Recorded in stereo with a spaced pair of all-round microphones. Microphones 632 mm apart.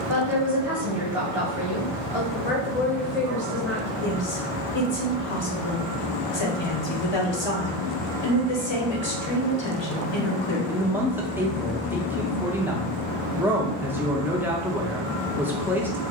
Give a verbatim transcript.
Uh, there was a passenger dropped off for you. Uh, Bert, where your fingers does not... Yes, it's impossible, said Pansy without a sigh, and with the same extreme attention in her clear. In the month of April, eighteen forty-nine, Rome, as you are no doubt aware, was placed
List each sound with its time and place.
0.1 s a woman speaking: 45° right (ahead or behind), 1.5 m
2.3 s a woman speaking: 55° left (ahead or behind), 0.8 m
4.0 s a woman speaking: 45° left (ahead or behind), 1.0 m
10.7 s a man speaking: 5° right (ahead or behind), 0.7 m